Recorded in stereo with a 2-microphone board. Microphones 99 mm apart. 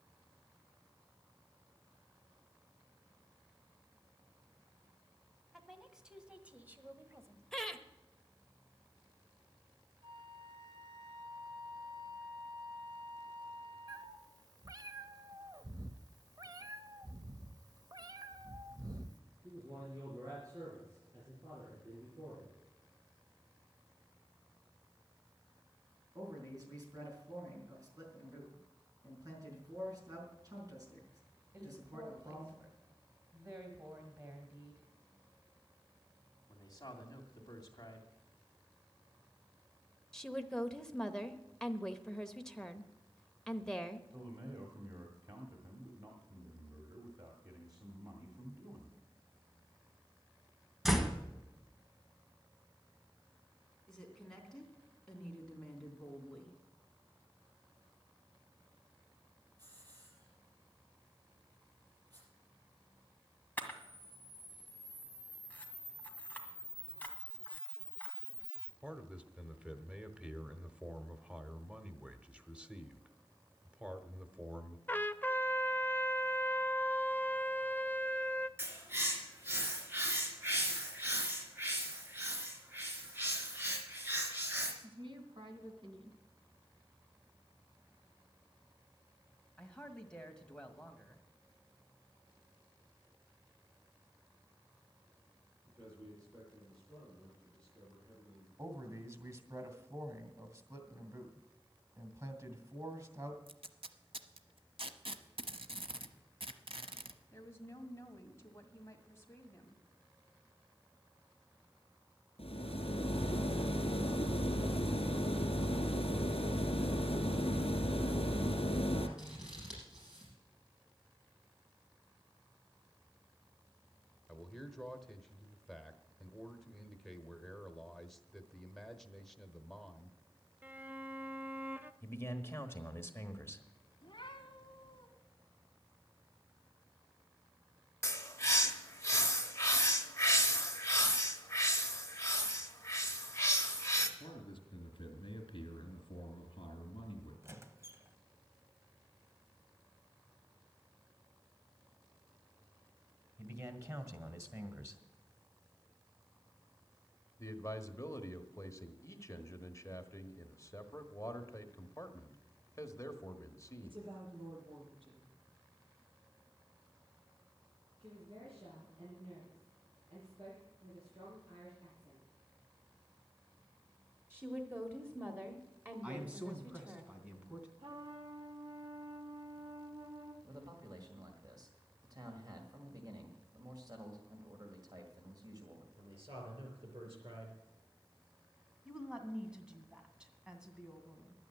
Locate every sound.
5.5 s a woman speaking: centre (ahead or behind), 1.7 m; by 7.4 s 30° right (ahead or behind), 1.3 m
7.5 s laughter: 5° left (ahead or behind), 1.0 m
10.0 s a flute: 50° right (ahead or behind), 3.5 m
13.9 s a cat meowing: 40° right (ahead or behind), 0.6 m
19.4 s a man speaking: 35° right (ahead or behind), 4.5 m
26.1 s a man speaking: 40° right (ahead or behind), 5 m
31.5 s a woman speaking: 30° right (ahead or behind), 1.9 m
36.5 s a man speaking: 40° left (ahead or behind), 2.5 m
40.1 s a woman speaking: 5° left (ahead or behind), 0.9 m
44.1 s a man speaking: 45° right (ahead or behind), 1.7 m
50.9 s a door slam: 5° right (ahead or behind), 1.6 m
53.9 s a woman speaking: 5° left (ahead or behind), 3.5 m
59.6 s a hiss: 45° right (ahead or behind), 6 m
63.6 s a camera shutter: 20° left (ahead or behind), 1.8 m
68.8 s a man speaking: 10° right (ahead or behind), 1.1 m
74.9 s a trumpet: 20° left (ahead or behind), 0.5 m
78.6 s a bird: 20° right (ahead or behind), 2.5 m
84.8 s a woman speaking: 60° right (ahead or behind), 2.5 m
89.6 s a man speaking: 10° left (ahead or behind), 1.7 m
95.7 s a man speaking: 35° right (ahead or behind), 8.5 m
98.6 s a man speaking: 35° right (ahead or behind), 2 m
103.5 s tape being pulled: 70° right (ahead or behind), 0.9 m
107.3 s a woman speaking: 25° left (ahead or behind), 2.0 m
112.4 s a rattle: 80° left, 2 m
119.2 s scissors: 10° right (ahead or behind), 6.5 m
124.3 s a man speaking: centre (ahead or behind), 1.1 m
130.6 s a violin: 20° right (ahead or behind), 0.6 m
132.0 s a man speaking: 25° left (ahead or behind), 1.2 m
134.0 s a cat meowing: 55° left (ahead or behind), 1.6 m
138.0 s a bird: 30° left (ahead or behind), 1.3 m
144.2 s a man speaking: 60° left (ahead or behind), 2.5 m
147.4 s a squeak: 30° right (ahead or behind), 0.8 m
153.4 s a man speaking: 35° right (ahead or behind), 2.0 m
157.4 s a man speaking: 30° left (ahead or behind), 1.1 m
163.8 s a woman speaking: 60° right (ahead or behind), 7.5 m
168.0 s a woman speaking: 60° right (ahead or behind), 5.5 m
174.3 s a woman speaking: 20° right (ahead or behind), 1.2 m
176.0 s a man speaking: 15° right (ahead or behind), 3 m
177.8 s a trumpet: 65° right (ahead or behind), 2 m
180.4 s a man speaking: 40° right (ahead or behind), 1.9 m
186.0 s a man speaking: 70° right (ahead or behind), 5 m
188.8 s a woman speaking: 10° right (ahead or behind), 2 m